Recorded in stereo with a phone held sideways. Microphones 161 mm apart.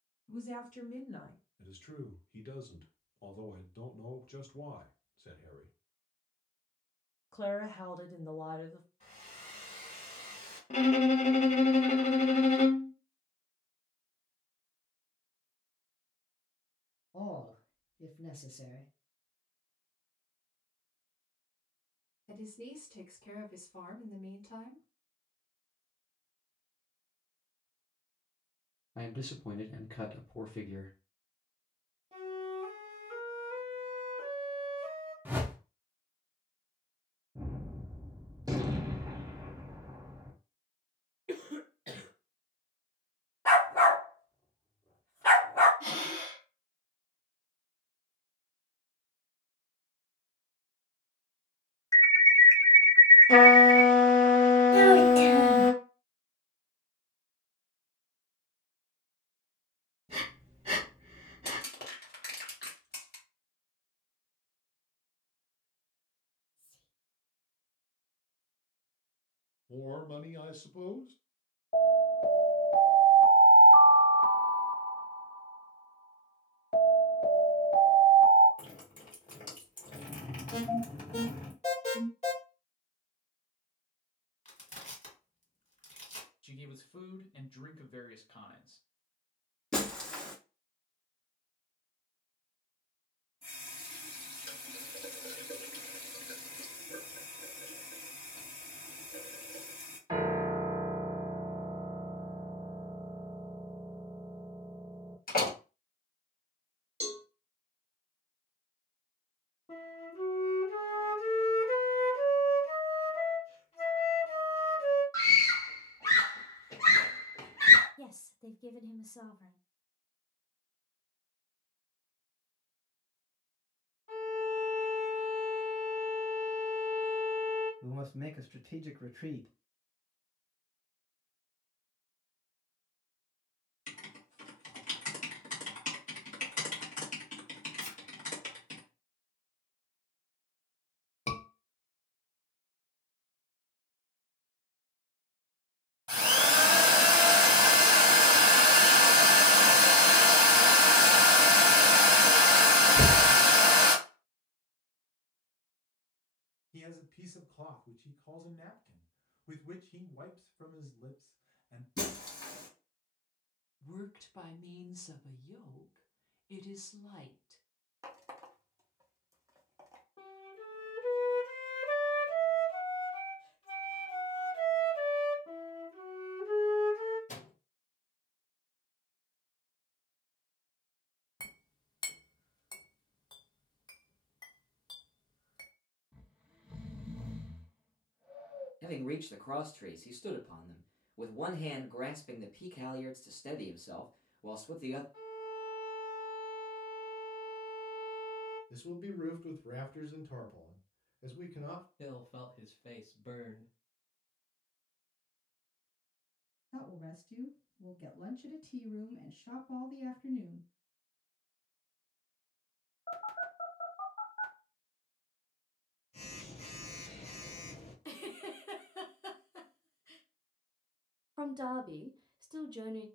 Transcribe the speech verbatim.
It was after midnight. It is true, he doesn't, although I don't know just why, said Harry. Clara held it in the light of the... All, if necessary. And his niece takes care of his farm in the meantime? I am disappointed and cut a poor figure. More money, I suppose? She gave us food and drink of various kinds. Yes, they've given him a sovereign. We must make a strategic retreat. He has a piece of cloth which he calls a napkin, with which he wipes from his lips and... Worked by means of a yoke, it is light. Having reached the cross trees, he stood upon them, with one hand grasping the peak halyards to steady himself, whilst with the other... This will be roofed with rafters and tarpaulin, as we cannot... Bill felt his face burn. That will rest you. We'll get lunch at a tea room and shop all the afternoon. From Derby, still journeyed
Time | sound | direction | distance
0.3 | a woman speaking | 60° left (ahead or behind) | 1.6 m
1.6 | a man speaking | 70° left (ahead or behind) | 1.1 m
7.3 | a woman speaking | 20° left (ahead or behind) | 0.6 m
9.0 | a hair dryer | 40° left (ahead or behind) | 1.7 m
10.7 | a violin | 45° left (ahead or behind) | 0.5 m
17.1 | a man speaking | 35° left (ahead or behind) | 0.7 m
22.3 | a woman speaking | 60° left (ahead or behind) | 1.0 m
28.9 | a man speaking | 20° left (ahead or behind) | 0.8 m
32.1 | a flute | 35° right (ahead or behind) | 0.9 m
35.2 | a whoosh | 10° right (ahead or behind) | 0.5 m
37.4 | a gunshot | 25° right (ahead or behind) | 0.6 m
41.3 | a cough | 45° right (ahead or behind) | 1.0 m
43.5 | a dog barking | 20° left (ahead or behind) | 1.0 m
45.8 | breathing | 50° left (ahead or behind) | 1.7 m
51.9 | an alarm | 25° left (ahead or behind) | 0.6 m
53.3 | a trumpet | 55° left (ahead or behind) | 0.8 m
54.7 | a child speaking | 40° left (ahead or behind) | 1.5 m
60.1 | breathing | 40° right (ahead or behind) | 0.8 m
61.5 | crushing | 80° left | 1.2 m
66.6 | whispering | 35° left (ahead or behind) | 0.8 m
69.7 | a man speaking | 55° left (ahead or behind) | 0.7 m
71.7 | an alarm | 80° left | 1.3 m
78.6 | dripping | 55° left (ahead or behind) | 1.4 m
80.5 | an alarm | 45° left (ahead or behind) | 1.4 m
84.5 | crushing | 45° left (ahead or behind) | 1.6 m
86.4 | a man speaking | 35° left (ahead or behind) | 0.9 m
89.7 | breaking glass | 5° left (ahead or behind) | 0.9 m
93.4 | a running tap | 35° left (ahead or behind) | 1.3 m
100.1 | a piano | 30° right (ahead or behind) | 1.0 m
105.3 | a door slam | 65° left (ahead or behind) | 1.2 m
107.0 | a cowbell | 45° right (ahead or behind) | 0.7 m
109.7 | a flute | 40° left (ahead or behind) | 1.1 m
115.1 | a scream | 20° left (ahead or behind) | 1.0 m
118.0 | a woman speaking | 25° left (ahead or behind) | 0.6 m
124.1 | a violin | 45° left (ahead or behind) | 1.2 m
127.8 | a man speaking | 20° right (ahead or behind) | 1.0 m
133.9 | writing | 55° left (ahead or behind) | 1.0 m
137.8 | a thud | 45° left (ahead or behind) | 1.6 m
141.3 | a scream | 45° left (ahead or behind) | 0.7 m
146.1 | a drill | 30° right (ahead or behind) | 1.1 m
152.9 | knocking | 65° left (ahead or behind) | 1.2 m
156.7 | a man speaking | 75° left (ahead or behind) | 1.3 m
162.0 | breaking glass | 30° left (ahead or behind) | 1.7 m
163.8 | a woman speaking | 20° left (ahead or behind) | 0.8 m
168.0 | a running tap | 20° right (ahead or behind) | 0.6 m
170.2 | a flute | 35° left (ahead or behind) | 0.9 m
175.5 | a flute | 35° right (ahead or behind) | 0.9 m
177.3 | a microwave | 50° left (ahead or behind) | 0.7 m
181.4 | a clink | 25° left (ahead or behind) | 0.5 m
186.1 | snoring | 5° right (ahead or behind) | 0.6 m
188.8 | a man speaking | 60° left (ahead or behind) | 1.0 m
195.1 | a violin | 25° right (ahead or behind) | 0.8 m
198.7 | a man speaking | 70° left (ahead or behind) | 1.2 m
202.0 | a man speaking | 45° left (ahead or behind) | 0.7 m
206.7 | a woman speaking | 60° left (ahead or behind) | 1.5 m
213.1 | a phone buzzing | 40° left (ahead or behind) | 0.6 m
218.1 | a giggle | 20° left (ahead or behind) | 0.8 m
221.4 | a woman speaking | 25° right (ahead or behind) | 0.6 m